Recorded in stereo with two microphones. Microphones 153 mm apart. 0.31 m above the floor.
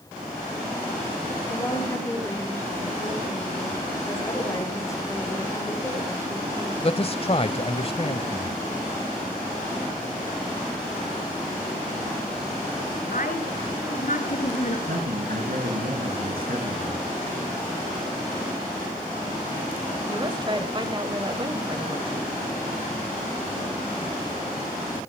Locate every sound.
1.5 s a woman speaking: 20° left (ahead or behind), 8 m
6.8 s a man speaking: 40° left (ahead or behind), 1.1 m
13.1 s a woman speaking: 60° left (ahead or behind), 4 m
14.9 s a man speaking: 75° right (ahead or behind), 4 m
20.1 s a woman speaking: 30° right (ahead or behind), 1.7 m